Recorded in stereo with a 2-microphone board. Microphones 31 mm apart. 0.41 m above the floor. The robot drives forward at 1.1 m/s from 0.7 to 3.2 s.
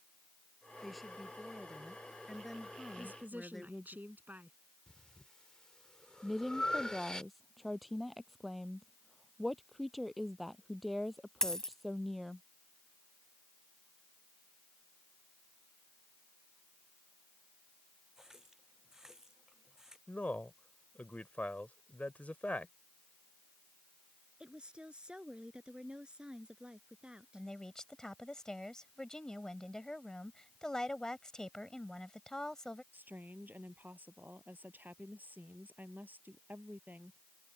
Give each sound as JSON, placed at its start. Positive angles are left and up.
{"t": 0.8, "sound": "a woman speaking", "side_deg": 5}
{"t": 3.0, "sound": "a woman speaking", "side_deg": -70}
{"t": 4.9, "sound": "breathing", "side_deg": 25}
{"t": 6.2, "sound": "a woman speaking", "side_deg": 0}
{"t": 11.4, "sound": "a dropped coin", "side_deg": 20}
{"t": 18.2, "sound": "a running tap", "side_deg": -15}
{"t": 20.1, "sound": "a man speaking", "side_deg": 55}
{"t": 24.4, "sound": "a woman speaking", "side_deg": -30}
{"t": 27.3, "sound": "a woman speaking", "side_deg": 20}
{"t": 32.9, "sound": "a woman speaking", "side_deg": -70}